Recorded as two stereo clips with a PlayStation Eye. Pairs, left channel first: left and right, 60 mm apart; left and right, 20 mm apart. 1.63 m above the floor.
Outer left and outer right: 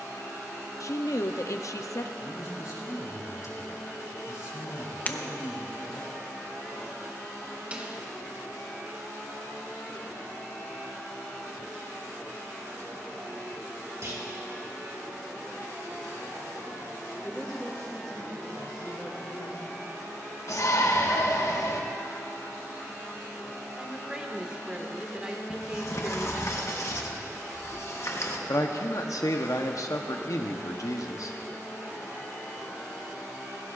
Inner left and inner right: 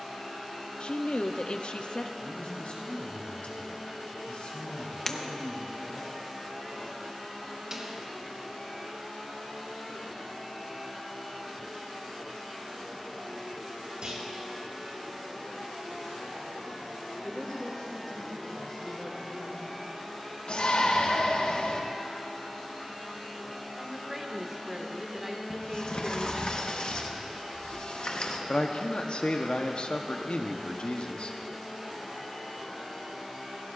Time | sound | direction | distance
0.8 | a woman speaking | 60° left (ahead or behind) | 0.7 m
2.2 | a man speaking | 80° left | 3.5 m
5.1 | breaking glass | 25° left (ahead or behind) | 0.7 m
7.7 | a snare drum | 25° right (ahead or behind) | 1.0 m
14.0 | a clunk | 55° right (ahead or behind) | 1.8 m
17.2 | a woman speaking | 15° left (ahead or behind) | 2.5 m
20.5 | a shout | 60° left (ahead or behind) | 1.3 m
23.8 | a woman speaking | 15° right (ahead or behind) | 1.7 m
25.5 | a sliding door | 50° left (ahead or behind) | 1.0 m
28.5 | a man speaking | 65° left (ahead or behind) | 0.8 m